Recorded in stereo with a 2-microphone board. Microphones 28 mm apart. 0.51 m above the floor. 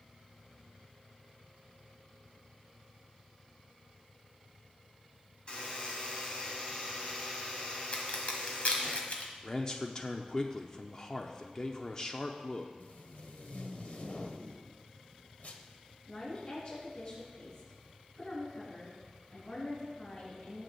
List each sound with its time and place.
5.5 s a buzzer: 35° left (ahead or behind), 4 m
7.9 s a crack: 50° left (ahead or behind), 1.9 m
9.4 s a man speaking: 25° left (ahead or behind), 0.7 m
12.8 s tape being pulled: 65° left (ahead or behind), 1.1 m
16.1 s a woman speaking: 60° left (ahead or behind), 6 m